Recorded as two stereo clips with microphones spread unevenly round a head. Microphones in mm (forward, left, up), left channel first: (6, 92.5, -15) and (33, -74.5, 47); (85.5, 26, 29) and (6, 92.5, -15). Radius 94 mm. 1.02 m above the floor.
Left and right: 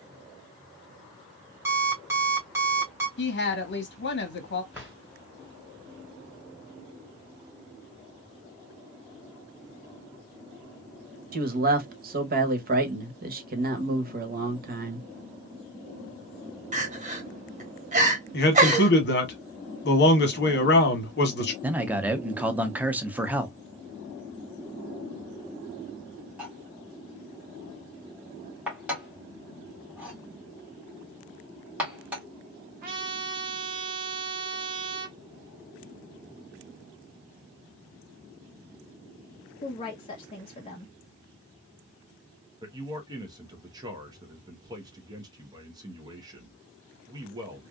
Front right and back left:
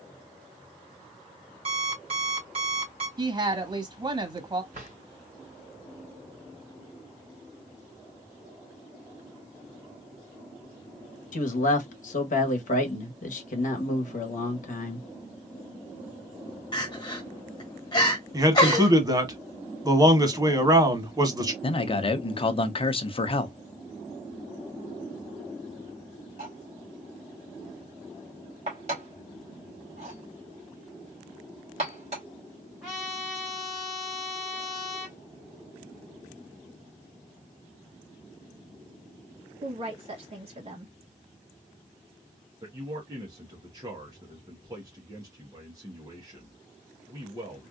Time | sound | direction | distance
1.6 | an alarm clock | 150° right | 1.4 m
3.2 | a woman speaking | 105° left | 1.5 m
4.7 | a drawer | 165° right | 2.0 m
11.3 | a man speaking | 35° right | 0.9 m
16.7 | crying | 60° right | 1.1 m
18.3 | a man speaking | 95° left | 1.3 m
21.6 | a man speaking | 10° left | 0.8 m
26.4 | cutlery clinking | 160° right | 1.6 m
32.8 | a trumpet | 125° right | 1.4 m
39.6 | a woman speaking | 150° left | 0.9 m
42.6 | a man speaking | 155° right | 1.0 m